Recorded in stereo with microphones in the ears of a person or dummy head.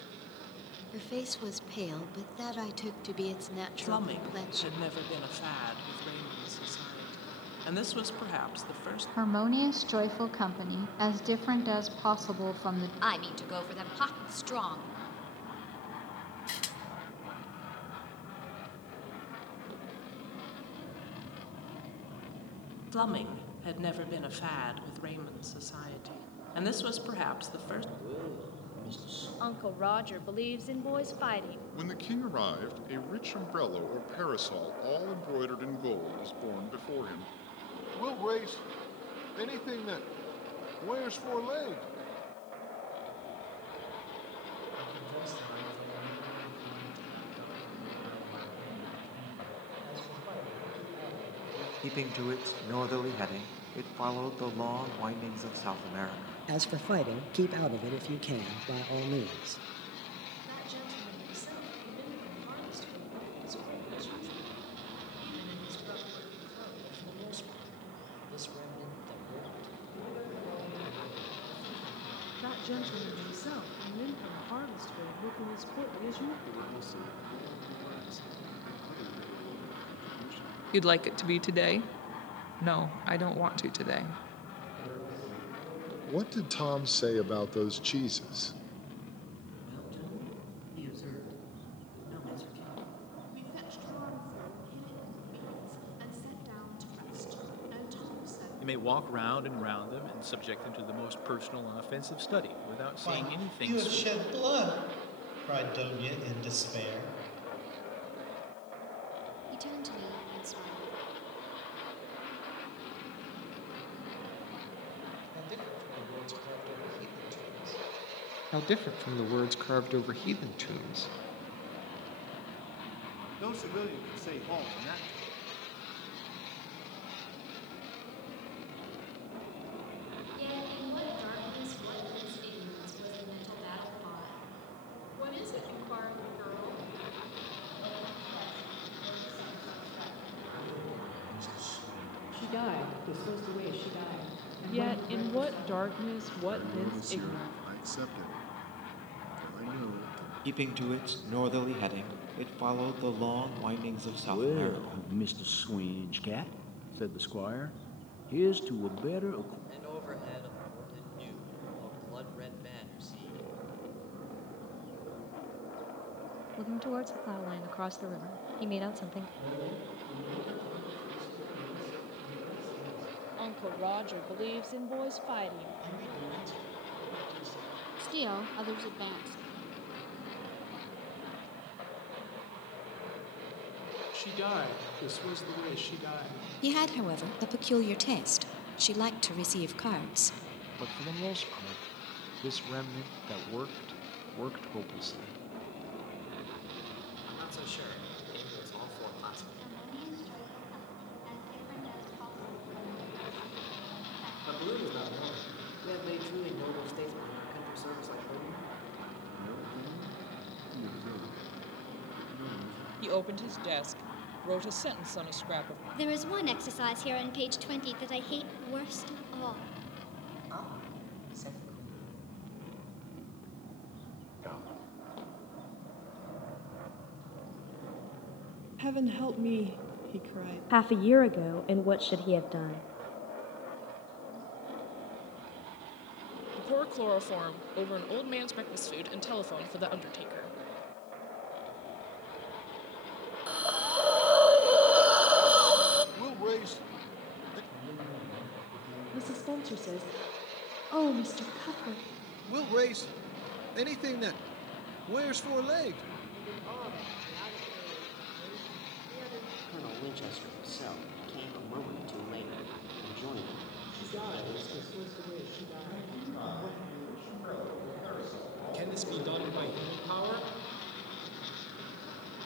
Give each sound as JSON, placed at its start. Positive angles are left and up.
{"t": 0.9, "sound": "a woman speaking", "side_deg": 0, "distance_m": 1.1}
{"t": 3.8, "sound": "a woman speaking", "side_deg": 85, "distance_m": 1.7}
{"t": 9.2, "sound": "a woman speaking", "side_deg": -20, "distance_m": 1.0}
{"t": 13.0, "sound": "a woman speaking", "side_deg": 5, "distance_m": 1.8}
{"t": 16.5, "sound": "a camera shutter", "side_deg": 45, "distance_m": 3.5}
{"t": 22.9, "sound": "a woman speaking", "side_deg": 75, "distance_m": 2.5}
{"t": 27.9, "sound": "a man speaking", "side_deg": -30, "distance_m": 3.5}
{"t": 29.4, "sound": "a woman speaking", "side_deg": 45, "distance_m": 1.1}
{"t": 31.8, "sound": "a man speaking", "side_deg": 65, "distance_m": 1.4}
{"t": 38.0, "sound": "a man speaking", "side_deg": 10, "distance_m": 0.8}
{"t": 44.8, "sound": "a man speaking", "side_deg": -80, "distance_m": 7.0}
{"t": 49.8, "sound": "a man speaking", "side_deg": -25, "distance_m": 6.5}
{"t": 51.8, "sound": "a man speaking", "side_deg": -10, "distance_m": 1.1}
{"t": 56.5, "sound": "a man speaking", "side_deg": -50, "distance_m": 0.7}
{"t": 60.5, "sound": "a woman speaking", "side_deg": -60, "distance_m": 4.5}
{"t": 66.8, "sound": "a man speaking", "side_deg": -45, "distance_m": 4.5}
{"t": 69.9, "sound": "a man speaking", "side_deg": 40, "distance_m": 6.5}
{"t": 72.4, "sound": "a woman speaking", "side_deg": 75, "distance_m": 1.2}
{"t": 76.5, "sound": "a man speaking", "side_deg": 70, "distance_m": 3.0}
{"t": 80.7, "sound": "a woman speaking", "side_deg": 65, "distance_m": 0.9}
{"t": 84.8, "sound": "a man speaking", "side_deg": 5, "distance_m": 7.0}
{"t": 86.1, "sound": "a man speaking", "side_deg": 5, "distance_m": 0.6}
{"t": 89.6, "sound": "a man speaking", "side_deg": 65, "distance_m": 9.0}
{"t": 93.3, "sound": "a woman speaking", "side_deg": -80, "distance_m": 3.0}
{"t": 98.6, "sound": "a man speaking", "side_deg": 60, "distance_m": 1.0}
{"t": 103.0, "sound": "a man speaking", "side_deg": -40, "distance_m": 6.0}
{"t": 109.5, "sound": "a woman speaking", "side_deg": -80, "distance_m": 2.5}
{"t": 115.3, "sound": "a man speaking", "side_deg": -45, "distance_m": 6.0}
{"t": 118.5, "sound": "a man speaking", "side_deg": 60, "distance_m": 1.0}
{"t": 123.4, "sound": "a man speaking", "side_deg": 55, "distance_m": 1.9}
{"t": 130.3, "sound": "a woman speaking", "side_deg": -80, "distance_m": 5.5}
{"t": 135.2, "sound": "a woman speaking", "side_deg": 75, "distance_m": 5.5}
{"t": 137.7, "sound": "a woman speaking", "side_deg": 70, "distance_m": 6.0}
{"t": 140.4, "sound": "a man speaking", "side_deg": -45, "distance_m": 9.0}
{"t": 142.3, "sound": "a woman speaking", "side_deg": 50, "distance_m": 2.5}
{"t": 144.7, "sound": "a woman speaking", "side_deg": 5, "distance_m": 1.1}
{"t": 146.5, "sound": "a man speaking", "side_deg": -75, "distance_m": 1.2}
{"t": 150.4, "sound": "a man speaking", "side_deg": -35, "distance_m": 1.4}
{"t": 154.3, "sound": "a man speaking", "side_deg": 15, "distance_m": 0.7}
{"t": 159.7, "sound": "a man speaking", "side_deg": 0, "distance_m": 4.5}
{"t": 166.6, "sound": "a woman speaking", "side_deg": 0, "distance_m": 0.7}
{"t": 169.4, "sound": "a man speaking", "side_deg": -85, "distance_m": 8.0}
{"t": 173.4, "sound": "a woman speaking", "side_deg": -25, "distance_m": 0.6}
{"t": 175.8, "sound": "a man speaking", "side_deg": -40, "distance_m": 8.5}
{"t": 178.0, "sound": "a woman speaking", "side_deg": -25, "distance_m": 0.9}
{"t": 184.1, "sound": "a woman speaking", "side_deg": 85, "distance_m": 2.5}
{"t": 186.6, "sound": "a woman speaking", "side_deg": 55, "distance_m": 1.1}
{"t": 190.8, "sound": "a man speaking", "side_deg": 0, "distance_m": 0.7}
{"t": 197.3, "sound": "a man speaking", "side_deg": 80, "distance_m": 5.0}
{"t": 199.6, "sound": "a woman speaking", "side_deg": 0, "distance_m": 9.5}
{"t": 204.5, "sound": "a man speaking", "side_deg": 65, "distance_m": 4.5}
{"t": 209.3, "sound": "a man speaking", "side_deg": -70, "distance_m": 1.7}
{"t": 213.0, "sound": "a woman speaking", "side_deg": -35, "distance_m": 0.6}
{"t": 215.9, "sound": "a woman speaking", "side_deg": 30, "distance_m": 1.9}
{"t": 220.5, "sound": "a woman speaking", "side_deg": -20, "distance_m": 7.5}
{"t": 224.4, "sound": "a man speaking", "side_deg": -10, "distance_m": 4.0}
{"t": 228.8, "sound": "a woman speaking", "side_deg": -35, "distance_m": 1.2}
{"t": 230.7, "sound": "a woman speaking", "side_deg": 35, "distance_m": 0.5}
{"t": 236.6, "sound": "a woman speaking", "side_deg": 45, "distance_m": 0.9}
{"t": 243.5, "sound": "a hiss", "side_deg": -5, "distance_m": 0.6}
{"t": 246.2, "sound": "a man speaking", "side_deg": 35, "distance_m": 0.7}
{"t": 247.7, "sound": "a man speaking", "side_deg": -30, "distance_m": 4.5}
{"t": 249.1, "sound": "a woman speaking", "side_deg": 0, "distance_m": 1.9}
{"t": 252.5, "sound": "a man speaking", "side_deg": -50, "distance_m": 0.6}
{"t": 256.3, "sound": "a woman speaking", "side_deg": -15, "distance_m": 4.0}
{"t": 259.7, "sound": "a man speaking", "side_deg": 30, "distance_m": 3.5}
{"t": 263.9, "sound": "a woman speaking", "side_deg": -15, "distance_m": 3.0}
{"t": 265.8, "sound": "a man speaking", "side_deg": 40, "distance_m": 7.5}
{"t": 268.7, "sound": "a man speaking", "side_deg": -65, "distance_m": 4.0}